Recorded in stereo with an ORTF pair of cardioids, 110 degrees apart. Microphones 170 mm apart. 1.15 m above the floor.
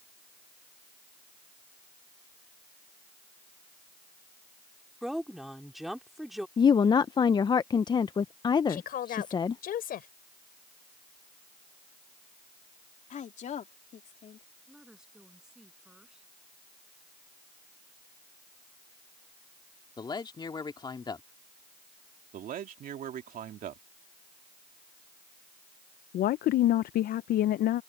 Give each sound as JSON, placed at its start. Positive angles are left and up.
{"t": 5.0, "sound": "a woman speaking", "azimuth_deg": 0}
{"t": 6.6, "sound": "a woman speaking", "azimuth_deg": 25}
{"t": 8.7, "sound": "a woman speaking", "azimuth_deg": 60}
{"t": 13.1, "sound": "a woman speaking", "azimuth_deg": 45}
{"t": 14.7, "sound": "a woman speaking", "azimuth_deg": -5}
{"t": 20.0, "sound": "a man speaking", "azimuth_deg": 25}
{"t": 22.3, "sound": "a man speaking", "azimuth_deg": -55}
{"t": 26.1, "sound": "a woman speaking", "azimuth_deg": 60}